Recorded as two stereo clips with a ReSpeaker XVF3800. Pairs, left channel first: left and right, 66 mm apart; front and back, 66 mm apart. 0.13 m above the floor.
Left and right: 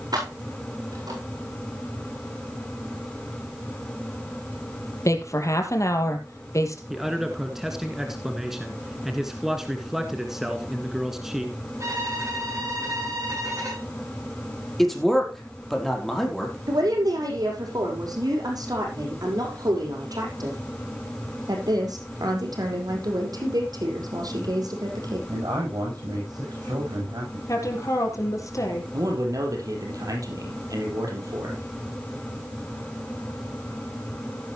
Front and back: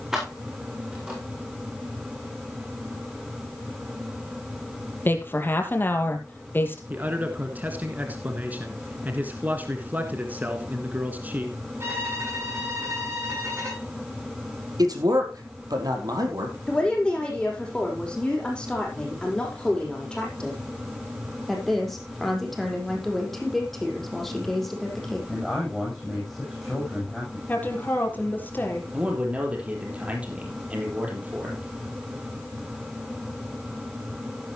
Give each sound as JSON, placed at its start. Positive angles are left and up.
{"t": 0.1, "sound": "keys jangling", "azimuth_deg": -100, "distance_m": 8.5}
{"t": 5.0, "sound": "a woman speaking", "azimuth_deg": 55, "distance_m": 3.0}
{"t": 6.9, "sound": "a man speaking", "azimuth_deg": -165, "distance_m": 1.7}
{"t": 11.8, "sound": "a violin", "azimuth_deg": -130, "distance_m": 9.5}
{"t": 14.8, "sound": "a man speaking", "azimuth_deg": 180, "distance_m": 4.0}
{"t": 16.7, "sound": "a woman speaking", "azimuth_deg": -75, "distance_m": 6.0}
{"t": 21.5, "sound": "a woman speaking", "azimuth_deg": -85, "distance_m": 5.0}
{"t": 25.3, "sound": "a man speaking", "azimuth_deg": -90, "distance_m": 7.5}
{"t": 27.5, "sound": "a woman speaking", "azimuth_deg": 60, "distance_m": 4.0}
{"t": 28.9, "sound": "a man speaking", "azimuth_deg": -110, "distance_m": 4.0}